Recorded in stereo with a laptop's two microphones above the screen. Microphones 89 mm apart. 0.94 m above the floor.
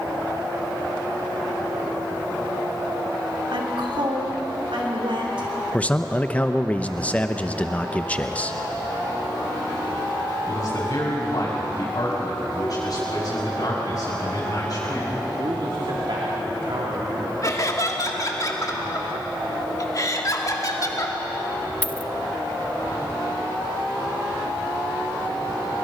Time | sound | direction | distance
3.5 | a woman speaking | 75° right (ahead or behind) | 3 m
5.7 | a man speaking | 15° left (ahead or behind) | 0.7 m
10.5 | a man speaking | 45° left (ahead or behind) | 6 m
15.4 | a man speaking | 70° right (ahead or behind) | 3 m
17.4 | laughter | 45° left (ahead or behind) | 1.9 m
21.8 | a dropped coin | 15° left (ahead or behind) | 0.5 m